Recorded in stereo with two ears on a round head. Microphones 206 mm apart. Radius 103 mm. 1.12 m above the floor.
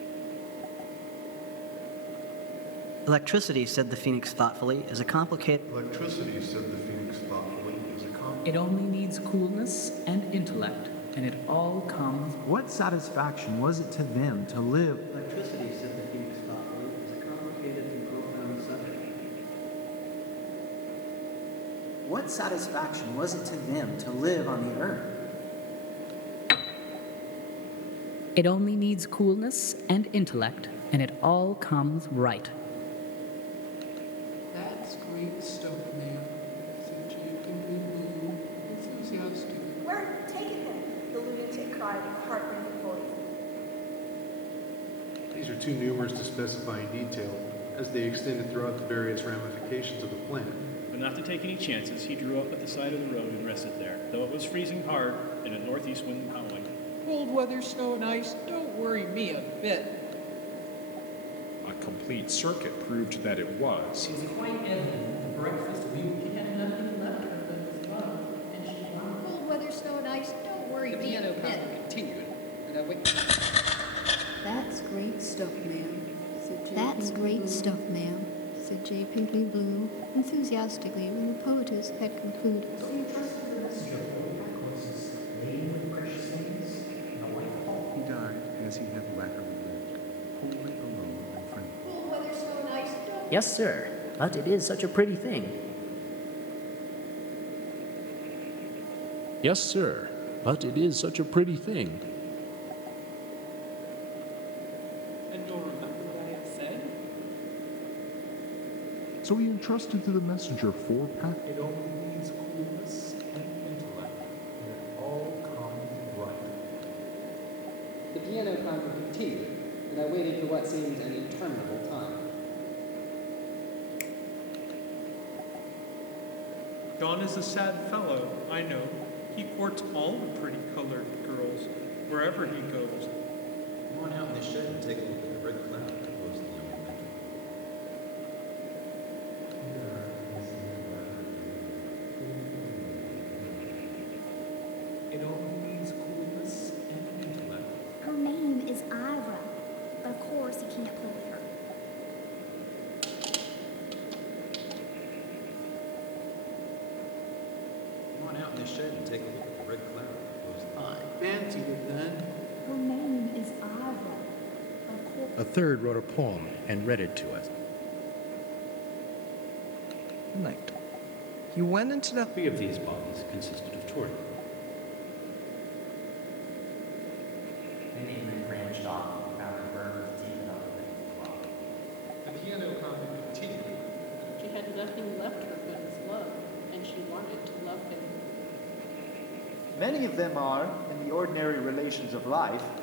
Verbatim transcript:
Electricity, said the Phoenix thoughtfully, is a complicated... Electricity, said the Phoenix thoughtfully, is a complicated... It only needs coolness and intellect, and it all comes... What satisfaction was it to them to live... Electricity, said the Phoenix thoughtfully, is a complicated and profound subject. What satisfaction was it to them to live on the earth? It only needs coolness and intellect, and it all comes right. That's great stuff, ma'am. Such a blue, enthusiastic. We're taking him, the lunatic cried in a heartrending voice. These are too numerous to specify in detail, as they extended throughout the various ramifications of the plan. But not to take any chances, he drew up at the side of the road and rested there, though it was freezing hard and a northeast wind howling. Cold weather, snow and ice don't worry me a bit. A complete circuit proved that it was. It was quite evident the breakfast we had nothing left of the love, and she wanted. Cold weather, snow and ice don't worry me a bit. Continued, and I went. That's great stuff, ma'am. That's great stuff, ma'am, said J. Pinkney Bloom enthusiastically when the poetess had concluded. So you trusted the messenger of the Blackcourses, laden with precious things, in a white hall. He died as he had latterly lived, wholly alone and friendly. Cold weather, snow and ice. Yes, sir, but it is such a pretty thing. Yes, sir, but it is such a pretty thing. So he entrusted to the messenger four pack. It only needs coolness and intellect, and it all comes right. The piano concert continued, and I waited for what seemed an interminable time. John is a sad fellow, I know. He courts all the pretty colored girls, wherever he goes. Come on out in the shed and take a look at the red cloud, proposed the young inventor. It only needs coolness and intellect. Her name is Ivra, but of course he can't play with her. Come on out in the shed and take a look at the red cloud. I fancied it then. Her name is Ivra, but of course. A third wrote a poem and read it to us. Night. He went into the... Three of these bodies consisted of Tori. Many had branched off and found a burn deep enough to make the clock. The piano concert continued. She had nothing left her but his love, and she wanted to love him. Many of them are, in the ordinary relations of life,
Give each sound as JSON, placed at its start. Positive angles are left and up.
{"t": 3.1, "sound": "a man speaking", "side_deg": -70, "distance_m": 0.7}
{"t": 5.7, "sound": "a man speaking", "side_deg": -65, "distance_m": 4.0}
{"t": 8.4, "sound": "a man speaking", "side_deg": 45, "distance_m": 1.7}
{"t": 12.5, "sound": "a man speaking", "side_deg": 75, "distance_m": 0.7}
{"t": 15.1, "sound": "a man speaking", "side_deg": 50, "distance_m": 3.0}
{"t": 22.1, "sound": "a man speaking", "side_deg": 15, "distance_m": 2.5}
{"t": 26.5, "sound": "a piano", "side_deg": 45, "distance_m": 0.7}
{"t": 28.4, "sound": "a man speaking", "side_deg": 40, "distance_m": 0.5}
{"t": 34.5, "sound": "a woman speaking", "side_deg": 85, "distance_m": 3.5}
{"t": 39.8, "sound": "a woman speaking", "side_deg": -15, "distance_m": 5.0}
{"t": 45.3, "sound": "a man speaking", "side_deg": 5, "distance_m": 3.0}
{"t": 50.9, "sound": "a man speaking", "side_deg": 35, "distance_m": 1.7}
{"t": 57.1, "sound": "a woman speaking", "side_deg": -30, "distance_m": 1.6}
{"t": 61.6, "sound": "a man speaking", "side_deg": 45, "distance_m": 1.5}
{"t": 64.0, "sound": "a man speaking", "side_deg": 55, "distance_m": 6.5}
{"t": 66.2, "sound": "a woman speaking", "side_deg": 40, "distance_m": 6.0}
{"t": 69.2, "sound": "a woman speaking", "side_deg": 45, "distance_m": 2.5}
{"t": 70.9, "sound": "a man speaking", "side_deg": 45, "distance_m": 2.5}
{"t": 73.0, "sound": "breathing", "side_deg": 30, "distance_m": 1.9}
{"t": 74.4, "sound": "a woman speaking", "side_deg": 10, "distance_m": 2.5}
{"t": 76.8, "sound": "a woman speaking", "side_deg": 85, "distance_m": 1.0}
{"t": 82.8, "sound": "a man speaking", "side_deg": 85, "distance_m": 5.0}
{"t": 88.0, "sound": "a man speaking", "side_deg": -75, "distance_m": 1.6}
{"t": 91.8, "sound": "a woman speaking", "side_deg": -35, "distance_m": 4.0}
{"t": 93.3, "sound": "a man speaking", "side_deg": 10, "distance_m": 1.3}
{"t": 99.4, "sound": "a man speaking", "side_deg": -25, "distance_m": 0.6}
{"t": 105.3, "sound": "a woman speaking", "side_deg": -25, "distance_m": 2.5}
{"t": 109.2, "sound": "a man speaking", "side_deg": 80, "distance_m": 0.6}
{"t": 111.5, "sound": "a man speaking", "side_deg": -20, "distance_m": 4.0}
{"t": 118.1, "sound": "a man speaking", "side_deg": 20, "distance_m": 2.0}
{"t": 124.0, "sound": "a finger snap", "side_deg": 40, "distance_m": 0.9}
{"t": 127.0, "sound": "a woman speaking", "side_deg": 50, "distance_m": 2.0}
{"t": 133.9, "sound": "a man speaking", "side_deg": -55, "distance_m": 4.5}
{"t": 139.6, "sound": "a man speaking", "side_deg": -35, "distance_m": 6.0}
{"t": 145.1, "sound": "a man speaking", "side_deg": 50, "distance_m": 4.0}
{"t": 148.0, "sound": "a woman speaking", "side_deg": 45, "distance_m": 1.7}
{"t": 153.0, "sound": "crushing", "side_deg": -25, "distance_m": 0.8}
{"t": 158.1, "sound": "a man speaking", "side_deg": 55, "distance_m": 3.0}
{"t": 160.8, "sound": "a woman speaking", "side_deg": -60, "distance_m": 3.0}
{"t": 162.7, "sound": "a woman speaking", "side_deg": 25, "distance_m": 2.0}
{"t": 165.4, "sound": "a man speaking", "side_deg": 35, "distance_m": 0.6}
{"t": 170.3, "sound": "a woman speaking", "side_deg": -45, "distance_m": 0.6}
{"t": 172.4, "sound": "a man speaking", "side_deg": 40, "distance_m": 2.5}
{"t": 177.9, "sound": "a man speaking", "side_deg": -10, "distance_m": 7.5}
{"t": 182.2, "sound": "a man speaking", "side_deg": -70, "distance_m": 6.0}
{"t": 184.4, "sound": "a woman speaking", "side_deg": 25, "distance_m": 3.0}
{"t": 189.7, "sound": "a man speaking", "side_deg": 15, "distance_m": 1.6}